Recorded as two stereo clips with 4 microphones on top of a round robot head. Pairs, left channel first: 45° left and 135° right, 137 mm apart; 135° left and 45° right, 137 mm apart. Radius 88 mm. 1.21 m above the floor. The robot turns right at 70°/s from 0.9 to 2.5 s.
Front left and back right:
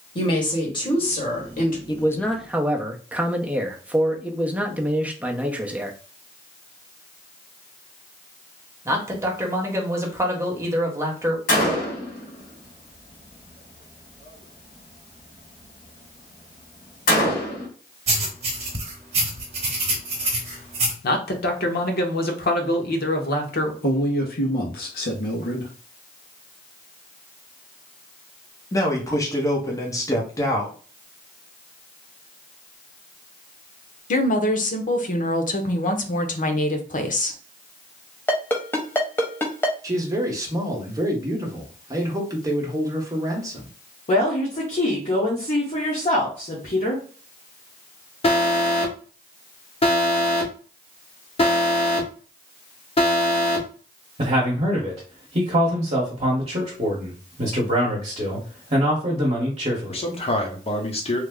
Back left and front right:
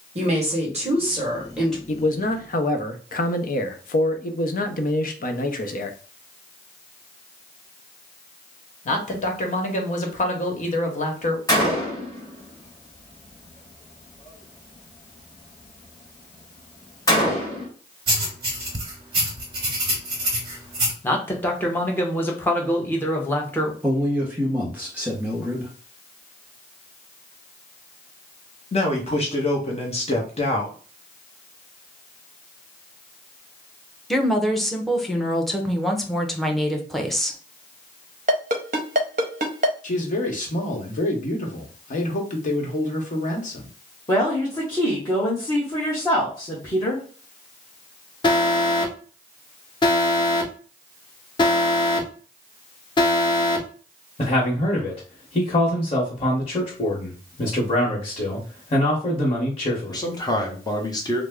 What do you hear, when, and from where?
0.1 s a woman speaking: 10° right, 1.3 m; by 1.8 s 55° left, 1.3 m
1.9 s a man speaking: 100° left, 0.6 m; by 6.0 s 145° left, 0.6 m
8.8 s a man speaking: 155° left, 1.1 m
11.5 s a gunshot: 70° left, 2 m
18.1 s writing: 95° right, 0.9 m
21.0 s a man speaking: 60° left, 0.8 m
23.8 s a man speaking: 35° left, 1.5 m
28.7 s a man speaking: 105° left, 0.9 m
34.1 s a woman speaking: 45° left, 0.7 m
38.3 s a ringtone: 30° right, 0.6 m
39.8 s a man speaking: 160° left, 0.9 m
44.1 s a woman speaking: 75° left, 1.1 m
48.2 s an alarm: 85° left, 1.4 m
54.2 s a man speaking: 175° right, 1.0 m
59.9 s a man speaking: 80° left, 1.0 m